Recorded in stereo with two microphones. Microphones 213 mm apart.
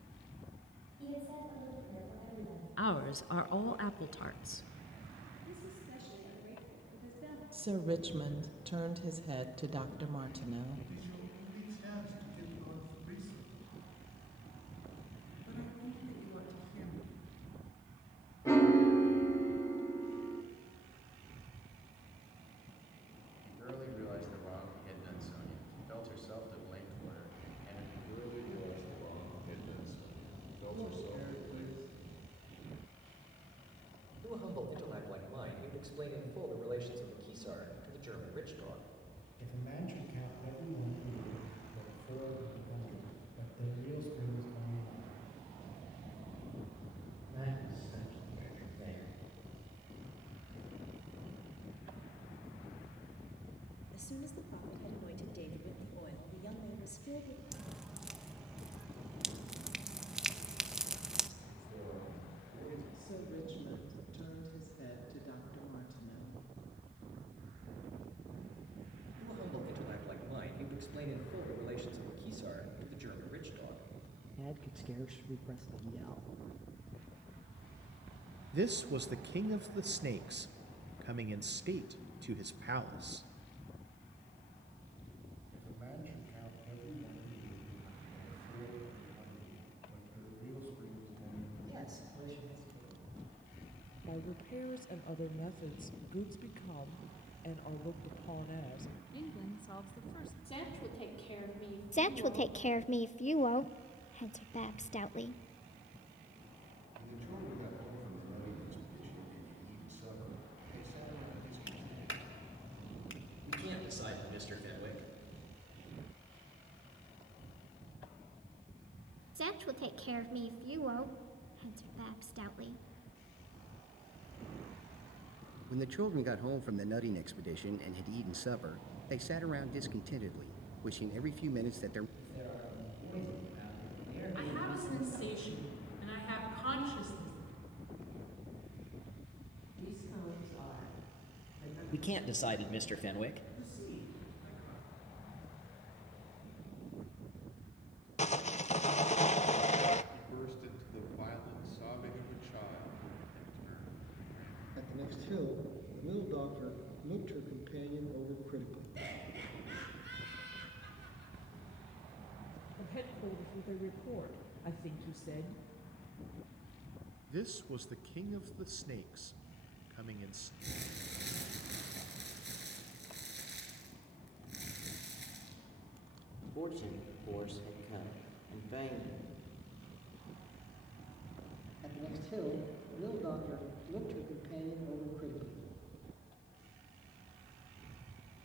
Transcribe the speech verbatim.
Ours are all apple tarts. Sir Richmond turned his head to Doctor Martineau. Explain in full the relations of the Kesar to the German Richthofen. If a man should count every one in the world, but four of them, but the real spring is only one. That is such a treasure thing. As soon as the prophet had anointed David with the oil, the young man was filled with Sir Richmond turned his head to Doctor Martineau. To a humble intellect like mine, he would explain in full the relations of the Kesar to the German Richthofen. Dad could scarce repress a yell. This was the king of the snakes, coming in state to his palace. If a man should count every one of you, but the real spring is only yes, by repairs and other methods, goods become and are looked upon as. England solves the first. Zach will take care of me. Zach will take care of me if you won't, answered Bab stoutly. You can't decide, Mister Fenwick. Zach will take care of me if you won't, answered Bab stoutly. When the children got home from the nutting expedition and had eaten supper, they sat around discontentedly, wishing every few minutes that their... I have a sensation, and I have consciousness. These cones are... We can't decide, Mister Fenwick. Hill, the little doctor looked her companion over critically. From headquarters with a report, I think you said. This was the king of the snakes, coming in. Fortune, of course, had come, and fame. At the next hill, the little doctor looked her companion over critically.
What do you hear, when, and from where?
1.0 s a woman speaking: 25° right (ahead or behind), 8 m
2.8 s a woman speaking: 75° left (ahead or behind), 0.8 m
5.5 s a woman speaking: 60° right (ahead or behind), 2.5 m
7.5 s a woman speaking: 25° right (ahead or behind), 1.2 m
10.9 s a man speaking: 75° right (ahead or behind), 6.5 m
15.5 s a woman speaking: 70° left (ahead or behind), 7 m
18.4 s a piano: 15° left (ahead or behind), 2 m
23.4 s a man speaking: 5° left (ahead or behind), 5.5 m
27.9 s a man speaking: 35° left (ahead or behind), 5.5 m
30.7 s a man speaking: 80° right, 2.5 m
34.2 s a man speaking: 20° right (ahead or behind), 5 m
39.4 s a man speaking: 40° left (ahead or behind), 6.5 m
47.3 s a man speaking: 20° right (ahead or behind), 6.5 m
53.9 s a woman speaking: 50° left (ahead or behind), 3 m
57.5 s dripping: 5° right (ahead or behind), 0.7 m
61.5 s a man speaking: 45° right (ahead or behind), 5.5 m
62.9 s a woman speaking: 70° left (ahead or behind), 2 m
69.2 s a man speaking: 55° right (ahead or behind), 3.5 m
74.4 s a man speaking: 5° right (ahead or behind), 1.0 m
78.5 s a man speaking: 55° right (ahead or behind), 1.0 m
85.5 s a man speaking: 10° right (ahead or behind), 6 m
91.6 s a man speaking: 20° right (ahead or behind), 7.5 m
94.1 s a woman speaking: 40° left (ahead or behind), 1.1 m
99.1 s a woman speaking: 20° left (ahead or behind), 0.9 m
100.5 s a woman speaking: 25° left (ahead or behind), 4 m
101.9 s a woman speaking: 35° left (ahead or behind), 0.6 m
107.0 s a man speaking: 35° right (ahead or behind), 6 m
111.7 s a clap: 65° left (ahead or behind), 1.7 m
113.5 s a man speaking: 60° right (ahead or behind), 5 m
119.3 s a woman speaking: 80° right, 1.1 m
125.7 s a man speaking: 75° right (ahead or behind), 0.6 m
132.2 s a man speaking: 55° right (ahead or behind), 8.5 m
134.3 s a woman speaking: 85° left, 5 m
139.8 s a woman speaking: 10° left (ahead or behind), 7 m
141.9 s a man speaking: 35° left (ahead or behind), 1.2 m
143.5 s a man speaking: 60° left (ahead or behind), 6.5 m
148.2 s sawing: 35° left (ahead or behind), 0.5 m
150.1 s a man speaking: 50° left (ahead or behind), 3 m
154.8 s a man speaking: 65° right (ahead or behind), 2 m
158.9 s laughter: 55° right (ahead or behind), 8.5 m
162.8 s a woman speaking: 45° left (ahead or behind), 1.2 m
167.3 s a man speaking: 90° right, 0.7 m
170.6 s crumpling: 55° right (ahead or behind), 4 m
176.6 s a man speaking: 30° left (ahead or behind), 2.5 m
181.8 s a man speaking: centre (ahead or behind), 3 m